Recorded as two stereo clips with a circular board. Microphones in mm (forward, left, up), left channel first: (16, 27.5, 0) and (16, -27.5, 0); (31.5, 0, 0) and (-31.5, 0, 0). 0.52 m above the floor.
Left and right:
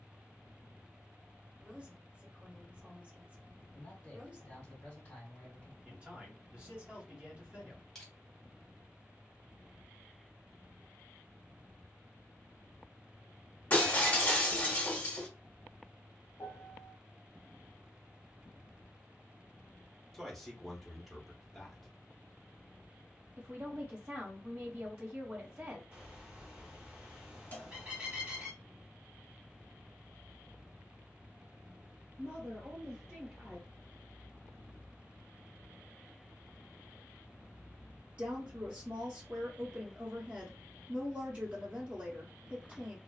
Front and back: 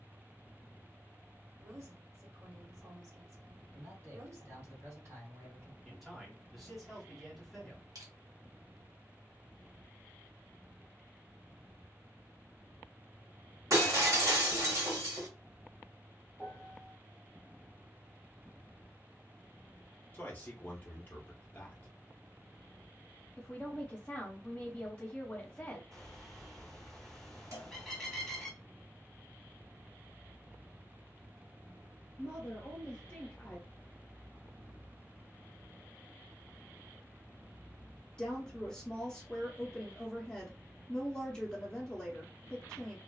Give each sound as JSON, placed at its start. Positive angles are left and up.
{"t": 1.6, "sound": "a woman speaking", "azimuth_deg": -155, "distance_m": 1.2}
{"t": 3.7, "sound": "a man speaking", "azimuth_deg": 150, "distance_m": 1.8}
{"t": 5.8, "sound": "a man speaking", "azimuth_deg": -90, "distance_m": 1.2}
{"t": 8.0, "sound": "crushing", "azimuth_deg": 170, "distance_m": 1.2}
{"t": 13.7, "sound": "breaking glass", "azimuth_deg": 150, "distance_m": 1.4}
{"t": 16.4, "sound": "a piano", "azimuth_deg": 70, "distance_m": 0.9}
{"t": 20.1, "sound": "a man speaking", "azimuth_deg": 5, "distance_m": 0.7}
{"t": 23.4, "sound": "a woman speaking", "azimuth_deg": -65, "distance_m": 0.9}
{"t": 25.9, "sound": "a bird", "azimuth_deg": -70, "distance_m": 1.1}
{"t": 27.5, "sound": "a cowbell", "azimuth_deg": 150, "distance_m": 0.8}
{"t": 32.2, "sound": "a woman speaking", "azimuth_deg": -40, "distance_m": 0.8}
{"t": 38.2, "sound": "a woman speaking", "azimuth_deg": -60, "distance_m": 0.7}